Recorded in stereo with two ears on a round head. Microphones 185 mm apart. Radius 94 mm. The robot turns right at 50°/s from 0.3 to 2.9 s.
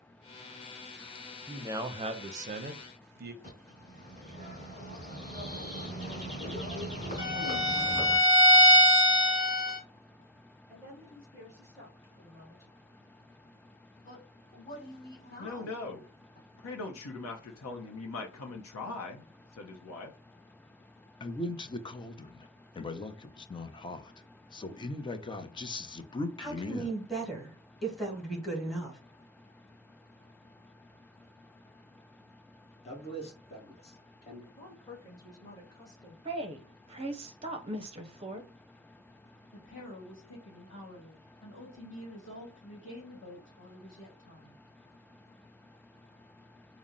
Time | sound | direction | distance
1.5 | a man speaking | 170° right | 0.6 m
3.4 | a bird | 35° left (ahead or behind) | 2.5 m
7.2 | a violin | 25° left (ahead or behind) | 2 m
10.7 | a woman speaking | 15° left (ahead or behind) | 1.7 m
14.0 | a woman speaking | 45° left (ahead or behind) | 1.3 m
15.4 | a man speaking | 85° left | 0.6 m
21.2 | a man speaking | 25° left (ahead or behind) | 0.5 m
26.4 | a woman speaking | centre (ahead or behind) | 1.3 m
32.9 | a man speaking | 30° left (ahead or behind) | 1.3 m
34.6 | a woman speaking | 15° left (ahead or behind) | 1.3 m
36.2 | a woman speaking | 30° right (ahead or behind) | 0.6 m
39.5 | a woman speaking | 45° left (ahead or behind) | 1.7 m